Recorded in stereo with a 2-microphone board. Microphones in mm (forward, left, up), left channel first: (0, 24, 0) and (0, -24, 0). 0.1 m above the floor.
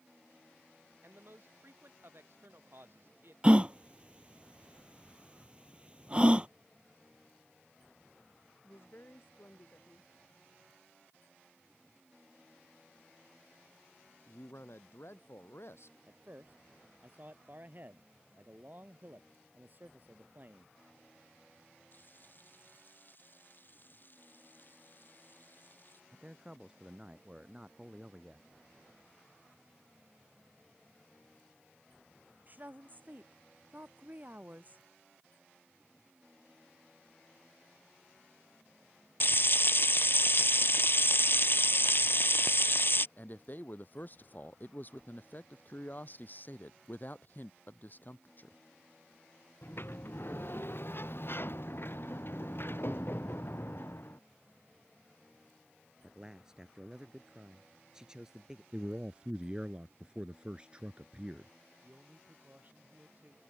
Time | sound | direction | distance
1.0 | a man speaking | 55° right (ahead or behind) | ?
3.4 | a gasp | 25° right (ahead or behind) | ?
8.6 | a woman speaking | 50° left (ahead or behind) | ?
14.3 | a man speaking | 60° left (ahead or behind) | ?
16.1 | a man speaking | 45° right (ahead or behind) | ?
21.9 | frying | 45° left (ahead or behind) | ?
26.1 | a man speaking | 20° right (ahead or behind) | ?
32.5 | a woman speaking | 40° right (ahead or behind) | ?
39.2 | frying | 55° left (ahead or behind) | ?
43.2 | a man speaking | 40° left (ahead or behind) | ?
49.6 | a sliding door | 50° left (ahead or behind) | ?
56.0 | a man speaking | 15° right (ahead or behind) | ?
58.7 | a man speaking | 20° right (ahead or behind) | ?
61.8 | a man speaking | 35° right (ahead or behind) | ?